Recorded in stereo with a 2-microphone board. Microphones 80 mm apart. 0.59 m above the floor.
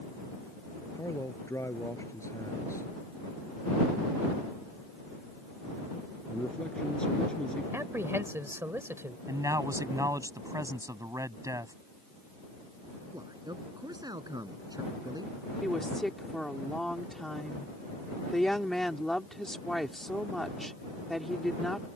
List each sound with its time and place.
0.9 s a man speaking: 40° left (ahead or behind)
6.3 s a man speaking: 10° left (ahead or behind)
7.7 s a man speaking: 30° right (ahead or behind)
9.3 s a man speaking: 45° right (ahead or behind)
13.1 s a man speaking: 55° right (ahead or behind)
15.6 s a woman speaking: 5° left (ahead or behind)